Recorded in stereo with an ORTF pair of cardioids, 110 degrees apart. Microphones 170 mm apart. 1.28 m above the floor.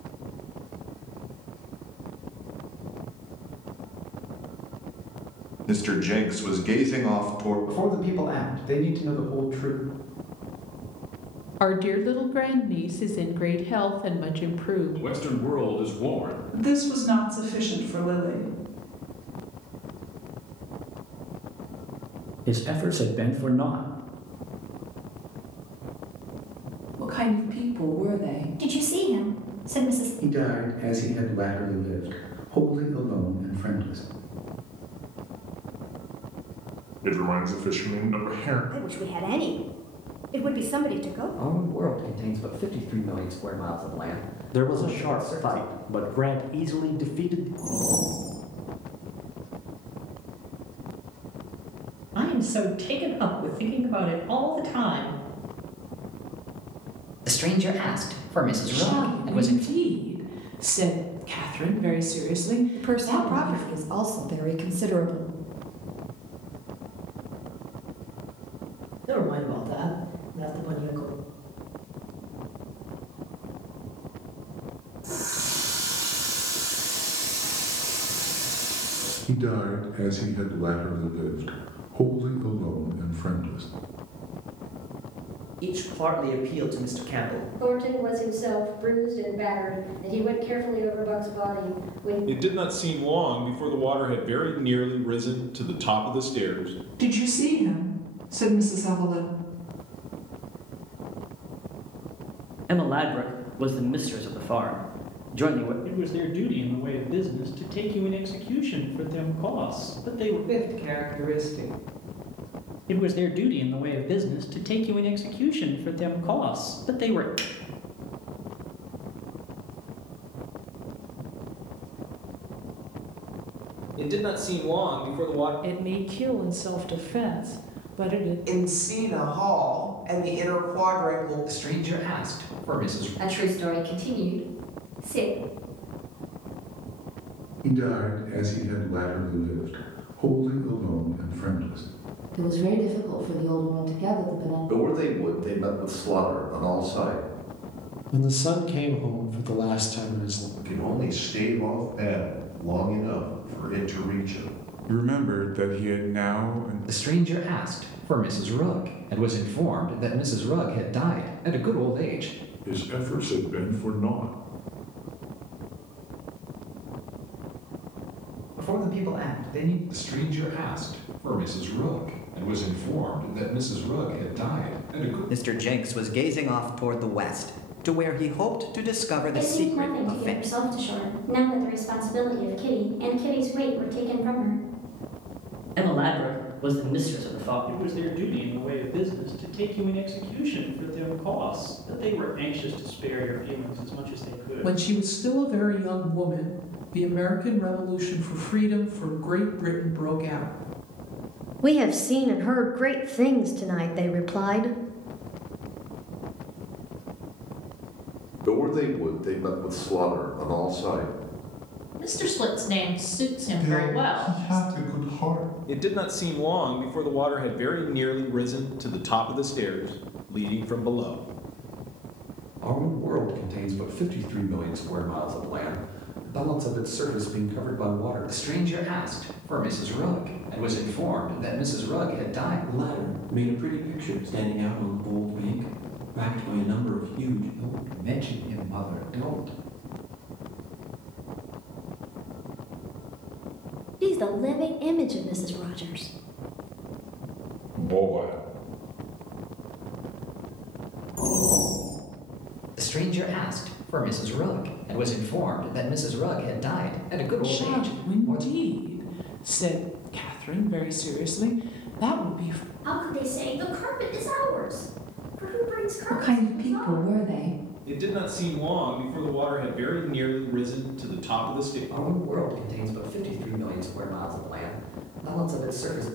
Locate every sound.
5.7 s a man speaking: straight ahead, 1.1 m
7.7 s a man speaking: 30° left, 1.3 m
11.6 s a woman speaking: 50° left, 0.5 m
14.9 s a man speaking: 35° left, 0.7 m
16.5 s a woman speaking: 70° right, 1.3 m
22.5 s a man speaking: 20° right, 0.7 m
27.0 s a woman speaking: 55° right, 1.1 m
28.6 s a woman speaking: 40° right, 1.3 m
30.2 s a man speaking: 65° right, 1.6 m
37.0 s a man speaking: 35° right, 0.8 m
38.7 s a woman speaking: 25° right, 0.7 m
41.4 s a man speaking: 10° left, 0.6 m
44.5 s a man speaking: 60° left, 0.6 m
47.6 s a whoosh: straight ahead, 0.7 m
52.1 s a woman speaking: 50° right, 1.3 m
57.3 s a man speaking: straight ahead, 1.1 m
58.7 s a woman speaking: 55° right, 1.1 m
62.8 s a woman speaking: 40° right, 0.7 m
69.1 s a man speaking: 60° right, 1.4 m
75.0 s a running tap: 20° right, 0.8 m
79.3 s a man speaking: 30° right, 0.9 m
85.6 s a man speaking: 60° right, 0.8 m
87.6 s a woman speaking: 70° right, 1.6 m
92.3 s a man speaking: 35° right, 0.6 m
97.0 s a woman speaking: 60° right, 1.7 m
102.7 s a man speaking: 10° right, 0.7 m
105.8 s a man speaking: 45° left, 0.7 m
110.5 s a man speaking: 65° right, 1.4 m
112.9 s a man speaking: 65° left, 0.6 m
117.4 s a finger snap: 35° right, 0.8 m
124.0 s a man speaking: 25° right, 1.0 m
125.6 s a woman speaking: 55° right, 0.7 m
128.5 s a woman speaking: 70° right, 1.3 m
131.5 s a man speaking: 65° right, 1.5 m
133.2 s a woman speaking: 60° right, 1.6 m
137.6 s a man speaking: 70° right, 1.5 m
142.4 s a woman speaking: 70° right, 2 m
144.7 s a man speaking: 65° right, 1.6 m
148.1 s a man speaking: 35° left, 0.8 m
150.6 s a man speaking: 65° right, 1.7 m
154.9 s a man speaking: 50° right, 0.6 m
156.9 s a man speaking: 50° right, 0.5 m
162.7 s a man speaking: 15° left, 1.0 m
168.6 s a man speaking: 60° right, 1.4 m
169.9 s a man speaking: 60° right, 1.6 m
175.3 s a man speaking: 60° left, 0.5 m
179.3 s a woman speaking: 70° right, 1.5 m
185.8 s a man speaking: 70° right, 1.8 m
187.7 s a man speaking: 65° right, 1.8 m
194.6 s a woman speaking: 60° left, 1.0 m
201.6 s a woman speaking: 5° right, 0.6 m
208.5 s a man speaking: 20° left, 1.0 m
212.0 s a woman speaking: 45° left, 1.1 m
213.6 s a man speaking: 25° left, 1.4 m
215.7 s a man speaking: 20° left, 0.5 m
222.6 s a man speaking: 55° right, 1.3 m
228.3 s a man speaking: 65° right, 1.8 m
232.7 s a man speaking: 50° right, 1.0 m
237.6 s a man speaking: 55° right, 1.5 m
244.0 s a woman speaking: straight ahead, 0.8 m
247.8 s a man speaking: 35° right, 0.7 m
251.2 s a whoosh: 45° left, 0.9 m
252.8 s a man speaking: 50° left, 0.9 m
257.4 s a woman speaking: 30° left, 0.7 m
262.8 s a woman speaking: 70° right, 1.8 m
266.1 s a woman speaking: 50° right, 1.4 m
267.9 s a man speaking: 50° right, 1.4 m
271.9 s a man speaking: 70° right, 1.7 m